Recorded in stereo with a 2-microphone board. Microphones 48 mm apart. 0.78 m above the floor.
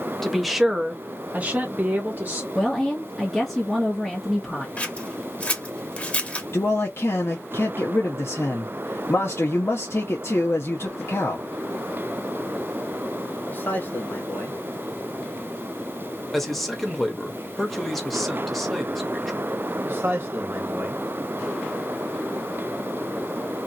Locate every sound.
0.2 s a woman speaking: 5° left (ahead or behind), 0.7 m; by 2.5 s 40° right (ahead or behind), 1.1 m
2.5 s a woman speaking: 5° left (ahead or behind), 1.0 m
4.8 s scissors: 25° left (ahead or behind), 0.6 m
6.5 s a man speaking: 60° left (ahead or behind), 0.7 m
13.5 s a man speaking: 40° left (ahead or behind), 1.3 m
16.3 s a man speaking: 5° left (ahead or behind), 1.0 m
19.9 s a man speaking: 50° right (ahead or behind), 1.0 m